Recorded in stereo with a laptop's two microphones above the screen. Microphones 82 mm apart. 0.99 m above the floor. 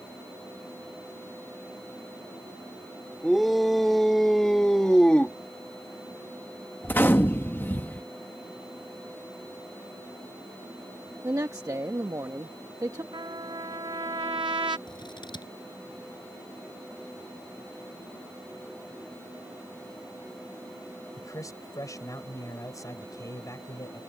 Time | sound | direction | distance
3.2 | a shout | centre (ahead or behind) | ?
6.8 | a gunshot | 25° left (ahead or behind) | ?
11.2 | a man speaking | 45° right (ahead or behind) | ?
13.1 | a trumpet | 75° right (ahead or behind) | ?
14.9 | scissors | 65° left (ahead or behind) | ?
21.2 | a man speaking | 45° left (ahead or behind) | ?